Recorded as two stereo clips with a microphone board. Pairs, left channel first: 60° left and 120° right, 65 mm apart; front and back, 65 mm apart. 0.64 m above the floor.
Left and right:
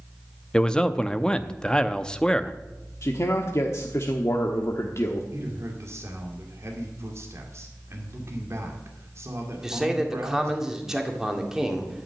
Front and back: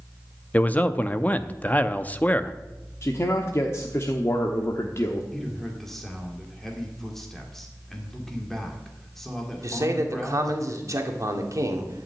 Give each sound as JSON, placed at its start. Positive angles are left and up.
{"t": 0.5, "sound": "a man speaking", "azimuth_deg": 0, "distance_m": 0.6}
{"t": 3.0, "sound": "a man speaking", "azimuth_deg": 30, "distance_m": 1.1}
{"t": 5.3, "sound": "a man speaking", "azimuth_deg": -85, "distance_m": 2.0}
{"t": 9.6, "sound": "a man speaking", "azimuth_deg": 160, "distance_m": 1.9}